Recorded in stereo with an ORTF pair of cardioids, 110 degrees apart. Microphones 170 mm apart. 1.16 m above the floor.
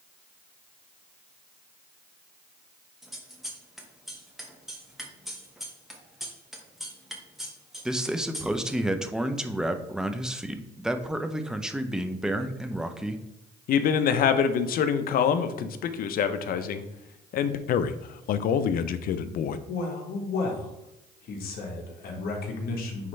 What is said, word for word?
This they supposed he had torn to wrap round his feet, that part of the country being barren and rocky. He had been in the habit of inserting a column of conspicuous advertising, and Harry, like all the educated boy, "Well, well," he said, and recognition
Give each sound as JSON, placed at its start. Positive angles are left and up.
{"t": 3.0, "sound": "scissors", "azimuth_deg": 0, "distance_m": 1.5}
{"t": 7.8, "sound": "a man speaking", "azimuth_deg": -5, "distance_m": 0.7}
{"t": 13.7, "sound": "a man speaking", "azimuth_deg": 60, "distance_m": 0.7}
{"t": 17.7, "sound": "a man speaking", "azimuth_deg": 60, "distance_m": 0.5}
{"t": 19.7, "sound": "a man speaking", "azimuth_deg": 65, "distance_m": 1.6}